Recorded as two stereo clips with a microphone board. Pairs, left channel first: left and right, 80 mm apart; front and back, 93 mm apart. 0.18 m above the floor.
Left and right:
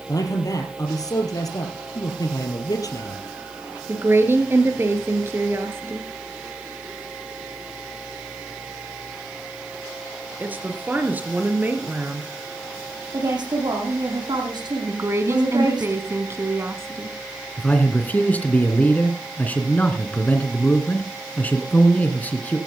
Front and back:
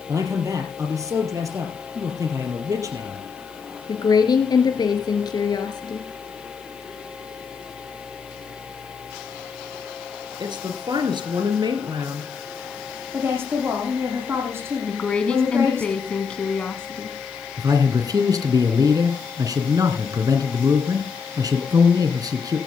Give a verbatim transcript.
When I come back, I'll be so dressed up, he will think I am a rich man. Degrading and debasing curiosity. It's the finest one in Maitland. Against the wall near her father's tomb. Degrading and debasing curiosity. If I had refused to be a leader, I should not have prevented the movement. I should only have secured...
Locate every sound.
0.1 s a man speaking: 130° left, 3.5 m
3.9 s a woman speaking: 35° right, 3 m
10.4 s a woman speaking: 155° right, 3 m
13.1 s a woman speaking: 115° right, 8.5 m
14.9 s a woman speaking: 70° right, 1.9 m
17.6 s a man speaking: 155° left, 2.5 m